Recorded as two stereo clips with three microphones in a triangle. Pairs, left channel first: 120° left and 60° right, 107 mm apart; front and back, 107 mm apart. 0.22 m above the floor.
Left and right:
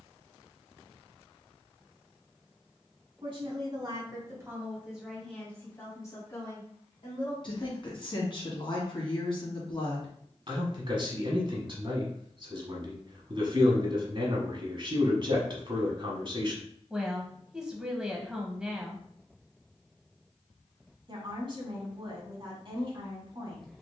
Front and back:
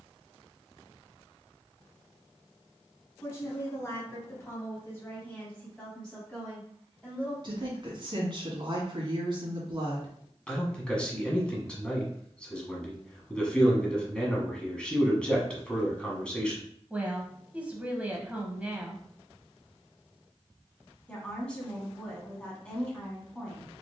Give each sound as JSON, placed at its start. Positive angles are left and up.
{"t": 3.2, "sound": "a woman speaking", "azimuth_deg": -55, "distance_m": 2.0}
{"t": 7.4, "sound": "a woman speaking", "azimuth_deg": 145, "distance_m": 1.9}
{"t": 10.5, "sound": "a man speaking", "azimuth_deg": -80, "distance_m": 1.4}
{"t": 16.9, "sound": "a woman speaking", "azimuth_deg": -130, "distance_m": 0.9}
{"t": 21.1, "sound": "a woman speaking", "azimuth_deg": -75, "distance_m": 1.8}